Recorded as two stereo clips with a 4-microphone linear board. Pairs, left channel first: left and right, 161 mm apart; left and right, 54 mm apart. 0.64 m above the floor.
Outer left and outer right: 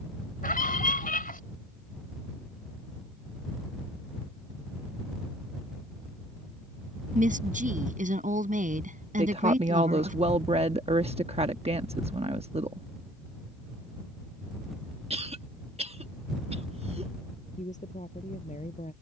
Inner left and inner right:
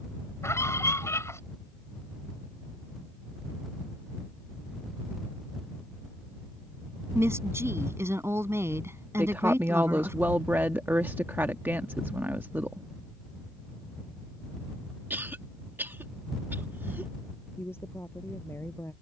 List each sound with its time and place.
0.4 s a scream: 60° left (ahead or behind)
7.2 s a woman speaking: 55° right (ahead or behind)
9.2 s a woman speaking: 40° right (ahead or behind)
15.1 s a cough: 40° right (ahead or behind)
17.6 s a woman speaking: 50° left (ahead or behind)